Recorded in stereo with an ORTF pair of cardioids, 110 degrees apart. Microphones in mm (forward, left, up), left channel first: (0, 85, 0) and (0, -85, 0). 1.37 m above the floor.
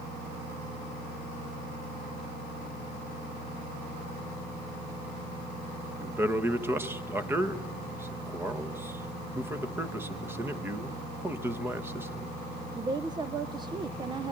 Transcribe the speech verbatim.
You better leave it to us, Doctor, said Quarles, who for the purpose of this interview posed as my assistant. The baby's about to sleep and I have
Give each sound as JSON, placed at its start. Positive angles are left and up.
{"t": 6.0, "sound": "a man speaking", "azimuth_deg": -10, "distance_m": 1.4}
{"t": 12.8, "sound": "a woman speaking", "azimuth_deg": -25, "distance_m": 0.8}